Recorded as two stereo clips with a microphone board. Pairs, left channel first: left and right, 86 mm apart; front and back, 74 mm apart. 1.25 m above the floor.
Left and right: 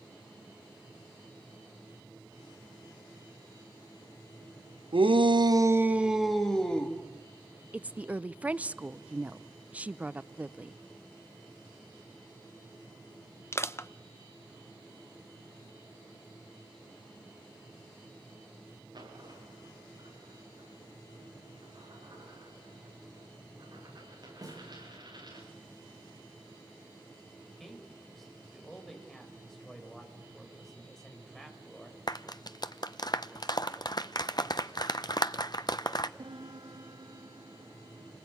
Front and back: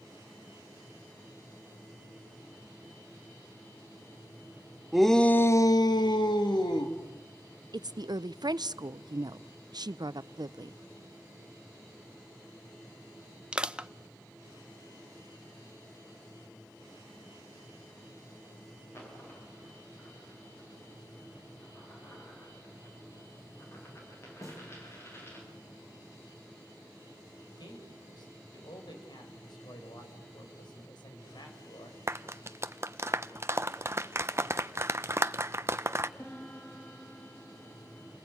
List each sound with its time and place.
4.9 s a shout: 95° right, 1.2 m; by 7.0 s 15° left, 2.5 m
7.7 s a woman speaking: 160° right, 0.6 m
13.5 s crushing: 115° left, 0.6 m
18.9 s a dropped coin: 55° right, 9.5 m
24.4 s a snare drum: 45° right, 9 m
27.5 s a man speaking: 5° left, 5 m
32.1 s a clap: 130° left, 0.7 m
36.2 s a piano: 70° right, 1.9 m